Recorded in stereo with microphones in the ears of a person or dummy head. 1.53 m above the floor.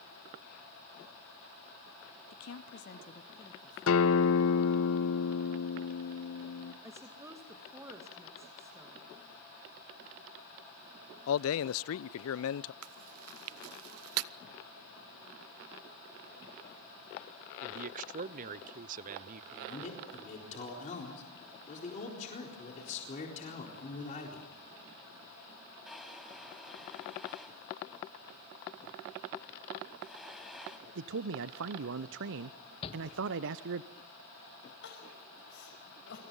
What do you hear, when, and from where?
2.3 s a woman speaking: 80° left, 1.0 m; by 4.6 s centre (ahead or behind), 2.5 m
3.9 s a guitar: 75° left (ahead or behind), 1.3 m
6.8 s a woman speaking: 10° right (ahead or behind), 2 m
11.3 s a man speaking: 80° left, 0.5 m
12.8 s chewing: 85° right, 0.6 m
17.6 s a man speaking: 35° right (ahead or behind), 0.6 m
19.5 s a man speaking: 40° left (ahead or behind), 4 m
25.9 s a drawer: centre (ahead or behind), 2.5 m
30.9 s a man speaking: 60° right (ahead or behind), 0.7 m
32.8 s a shout: 30° left (ahead or behind), 1.3 m
34.8 s crying: 60° left (ahead or behind), 5.5 m